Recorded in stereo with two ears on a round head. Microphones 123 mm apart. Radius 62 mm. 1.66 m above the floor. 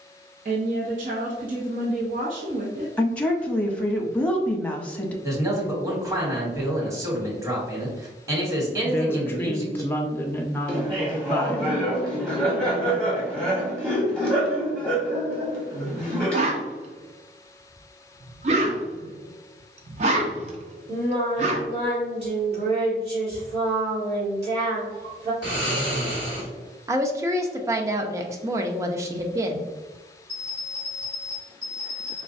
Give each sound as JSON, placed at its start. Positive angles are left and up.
{"t": 0.5, "sound": "a woman speaking", "side_deg": -60, "distance_m": 0.8}
{"t": 3.0, "sound": "a woman speaking", "side_deg": 10, "distance_m": 0.7}
{"t": 5.2, "sound": "a man speaking", "side_deg": -25, "distance_m": 1.3}
{"t": 8.8, "sound": "a woman speaking", "side_deg": 15, "distance_m": 0.6}
{"t": 10.7, "sound": "laughter", "side_deg": -20, "distance_m": 1.1}
{"t": 16.3, "sound": "a whoosh", "side_deg": -50, "distance_m": 0.6}
{"t": 20.9, "sound": "singing", "side_deg": -50, "distance_m": 1.9}
{"t": 25.4, "sound": "snoring", "side_deg": -35, "distance_m": 1.7}
{"t": 26.9, "sound": "a woman speaking", "side_deg": -20, "distance_m": 0.5}
{"t": 30.3, "sound": "an alarm clock", "side_deg": -25, "distance_m": 1.8}